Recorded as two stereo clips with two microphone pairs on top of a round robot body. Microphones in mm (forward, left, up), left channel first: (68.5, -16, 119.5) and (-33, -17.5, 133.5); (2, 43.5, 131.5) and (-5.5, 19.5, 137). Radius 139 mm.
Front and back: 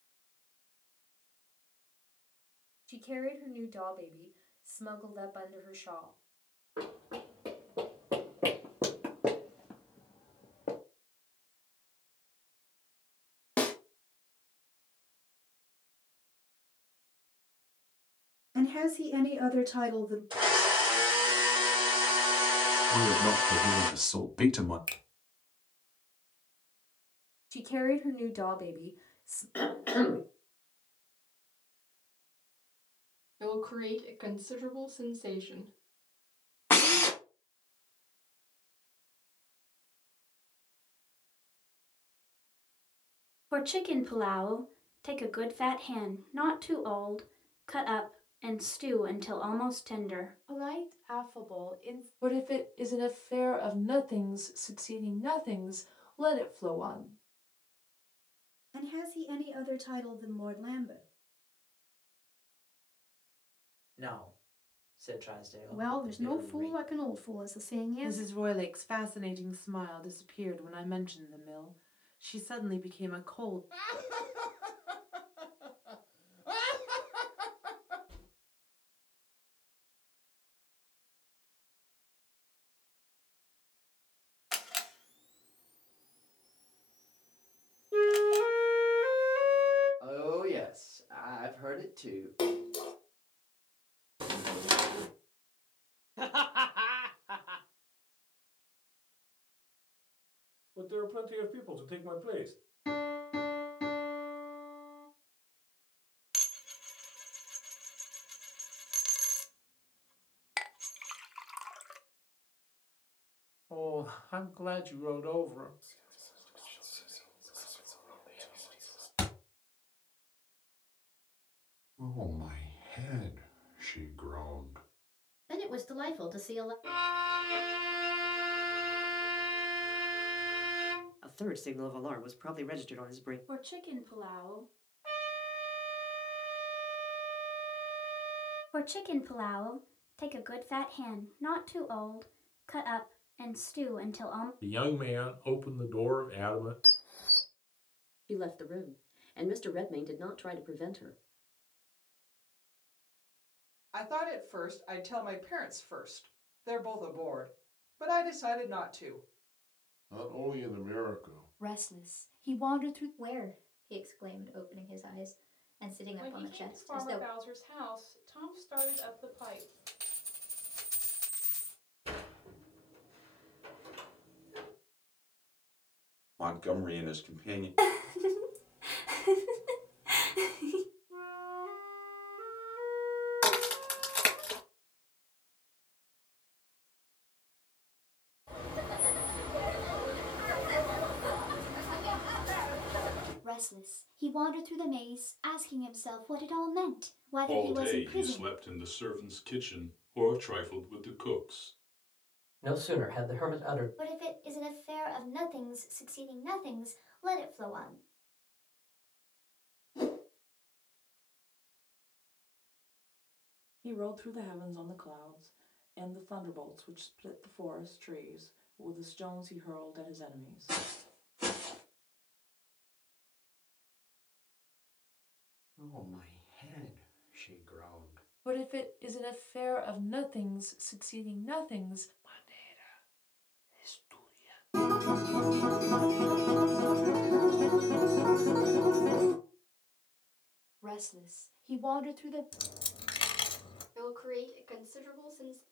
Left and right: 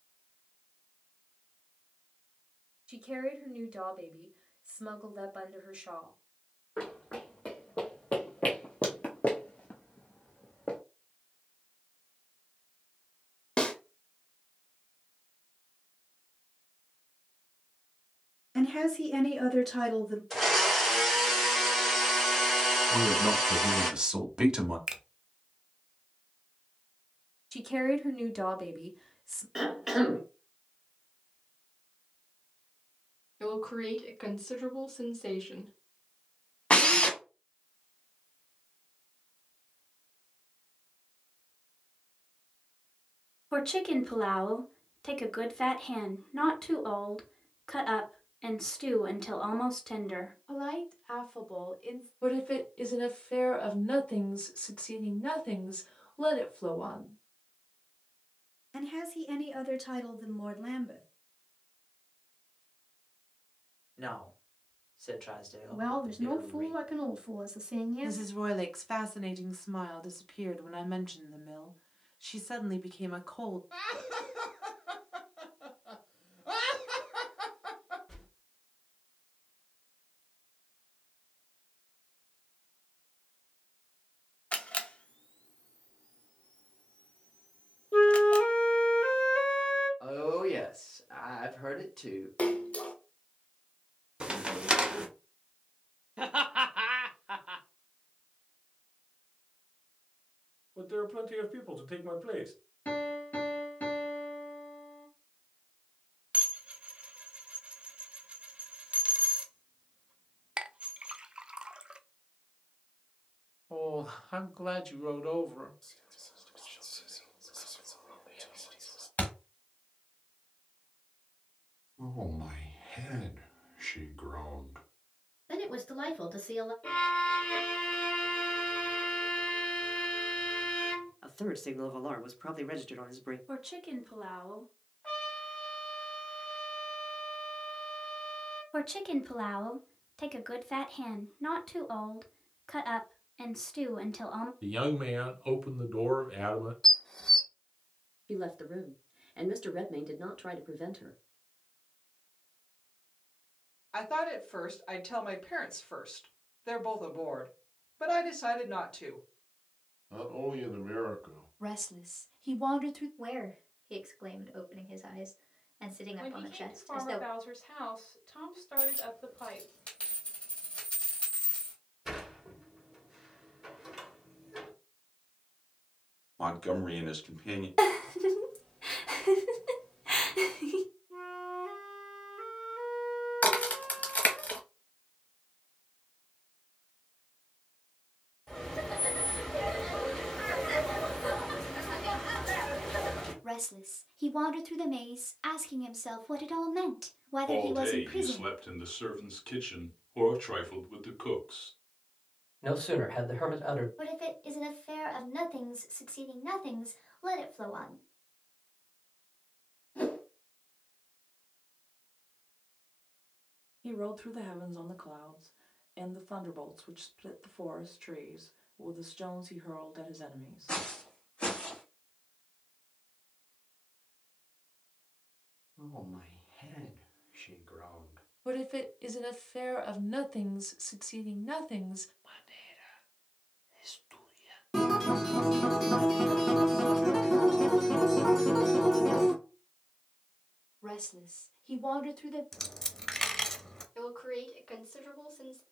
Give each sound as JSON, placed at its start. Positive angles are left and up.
{"t": 2.9, "sound": "a woman speaking", "azimuth_deg": -140, "distance_m": 1.2}
{"t": 6.8, "sound": "running footsteps", "azimuth_deg": 130, "distance_m": 1.8}
{"t": 13.6, "sound": "a snare drum", "azimuth_deg": 65, "distance_m": 0.9}
{"t": 18.6, "sound": "a woman speaking", "azimuth_deg": 145, "distance_m": 1.4}
{"t": 20.3, "sound": "a blender", "azimuth_deg": 150, "distance_m": 2.5}
{"t": 22.9, "sound": "a man speaking", "azimuth_deg": -85, "distance_m": 0.9}
{"t": 24.9, "sound": "a finger snap", "azimuth_deg": 180, "distance_m": 0.7}
{"t": 27.5, "sound": "a woman speaking", "azimuth_deg": 15, "distance_m": 1.0}
{"t": 29.6, "sound": "a cough", "azimuth_deg": -10, "distance_m": 1.5}
{"t": 33.4, "sound": "a woman speaking", "azimuth_deg": 135, "distance_m": 1.8}
{"t": 36.7, "sound": "a drill", "azimuth_deg": 60, "distance_m": 1.1}
{"t": 43.5, "sound": "a woman speaking", "azimuth_deg": 90, "distance_m": 1.3}
{"t": 50.5, "sound": "a woman speaking", "azimuth_deg": 100, "distance_m": 1.4}
{"t": 52.2, "sound": "a woman speaking", "azimuth_deg": 95, "distance_m": 1.5}
{"t": 58.7, "sound": "a woman speaking", "azimuth_deg": 150, "distance_m": 1.1}
{"t": 64.0, "sound": "a man speaking", "azimuth_deg": 130, "distance_m": 2.5}
{"t": 65.7, "sound": "a woman speaking", "azimuth_deg": -75, "distance_m": 1.2}
{"t": 68.0, "sound": "a woman speaking", "azimuth_deg": 105, "distance_m": 1.1}
{"t": 73.7, "sound": "laughter", "azimuth_deg": 45, "distance_m": 1.0}
{"t": 78.1, "sound": "a whoosh", "azimuth_deg": 150, "distance_m": 1.1}
{"t": 84.5, "sound": "a camera shutter", "azimuth_deg": 85, "distance_m": 0.8}
{"t": 87.9, "sound": "a flute", "azimuth_deg": 100, "distance_m": 0.9}
{"t": 90.0, "sound": "a woman speaking", "azimuth_deg": 130, "distance_m": 1.1}
{"t": 92.4, "sound": "a splash", "azimuth_deg": 40, "distance_m": 0.5}
{"t": 94.2, "sound": "a crack", "azimuth_deg": -160, "distance_m": 1.1}
{"t": 96.2, "sound": "laughter", "azimuth_deg": -135, "distance_m": 0.9}
{"t": 100.8, "sound": "a man speaking", "azimuth_deg": 155, "distance_m": 2.0}
{"t": 102.8, "sound": "a piano", "azimuth_deg": 80, "distance_m": 1.5}
{"t": 106.3, "sound": "dishes clattering", "azimuth_deg": -80, "distance_m": 0.7}
{"t": 110.6, "sound": "a clink", "azimuth_deg": -75, "distance_m": 0.5}
{"t": 113.7, "sound": "a man speaking", "azimuth_deg": 40, "distance_m": 0.9}
{"t": 115.8, "sound": "whispering", "azimuth_deg": 45, "distance_m": 1.0}
{"t": 119.2, "sound": "a thud", "azimuth_deg": 65, "distance_m": 1.0}
{"t": 122.0, "sound": "a man speaking", "azimuth_deg": 140, "distance_m": 2.5}
{"t": 125.5, "sound": "a woman speaking", "azimuth_deg": 80, "distance_m": 2.0}
{"t": 126.8, "sound": "a violin", "azimuth_deg": 110, "distance_m": 1.5}
{"t": 131.2, "sound": "a man speaking", "azimuth_deg": 65, "distance_m": 0.9}
{"t": 133.5, "sound": "a woman speaking", "azimuth_deg": 165, "distance_m": 1.3}
{"t": 135.0, "sound": "a trumpet", "azimuth_deg": 105, "distance_m": 2.0}
{"t": 138.7, "sound": "a woman speaking", "azimuth_deg": 30, "distance_m": 1.0}
{"t": 144.6, "sound": "a man speaking", "azimuth_deg": -45, "distance_m": 1.2}
{"t": 146.8, "sound": "dishes clattering", "azimuth_deg": 50, "distance_m": 0.7}
{"t": 148.3, "sound": "a woman speaking", "azimuth_deg": -50, "distance_m": 0.8}
{"t": 153.9, "sound": "a woman speaking", "azimuth_deg": 125, "distance_m": 1.7}
{"t": 160.1, "sound": "a man speaking", "azimuth_deg": -145, "distance_m": 1.3}
{"t": 161.6, "sound": "a woman speaking", "azimuth_deg": 20, "distance_m": 1.1}
{"t": 163.2, "sound": "a woman speaking", "azimuth_deg": -175, "distance_m": 1.6}
{"t": 166.2, "sound": "a woman speaking", "azimuth_deg": 130, "distance_m": 2.0}
{"t": 168.8, "sound": "a dropped coin", "azimuth_deg": 125, "distance_m": 1.9}
{"t": 172.1, "sound": "a sliding door", "azimuth_deg": 170, "distance_m": 1.8}
{"t": 176.4, "sound": "a man speaking", "azimuth_deg": 125, "distance_m": 1.7}
{"t": 177.8, "sound": "a giggle", "azimuth_deg": 115, "distance_m": 2.0}
{"t": 181.1, "sound": "a flute", "azimuth_deg": 175, "distance_m": 1.1}
{"t": 183.4, "sound": "a crack", "azimuth_deg": 75, "distance_m": 1.2}
{"t": 188.5, "sound": "laughter", "azimuth_deg": 140, "distance_m": 2.5}
{"t": 193.4, "sound": "a woman speaking", "azimuth_deg": 155, "distance_m": 1.5}
{"t": 197.5, "sound": "a man speaking", "azimuth_deg": 85, "distance_m": 2.0}
{"t": 202.6, "sound": "a man speaking", "azimuth_deg": 120, "distance_m": 1.9}
{"t": 204.0, "sound": "a woman speaking", "azimuth_deg": 100, "distance_m": 2.0}
{"t": 209.9, "sound": "a whoosh", "azimuth_deg": 55, "distance_m": 0.8}
{"t": 213.8, "sound": "a woman speaking", "azimuth_deg": 165, "distance_m": 1.3}
{"t": 220.7, "sound": "footsteps", "azimuth_deg": 135, "distance_m": 1.2}
{"t": 225.8, "sound": "a man speaking", "azimuth_deg": 95, "distance_m": 2.0}
{"t": 228.4, "sound": "a woman speaking", "azimuth_deg": 40, "distance_m": 1.0}
{"t": 232.2, "sound": "whispering", "azimuth_deg": -10, "distance_m": 1.2}
{"t": 234.7, "sound": "a guitar", "azimuth_deg": 135, "distance_m": 1.5}
{"t": 240.8, "sound": "a woman speaking", "azimuth_deg": 100, "distance_m": 1.7}
{"t": 242.5, "sound": "a dropped coin", "azimuth_deg": 10, "distance_m": 0.7}
{"t": 243.9, "sound": "a woman speaking", "azimuth_deg": 120, "distance_m": 1.9}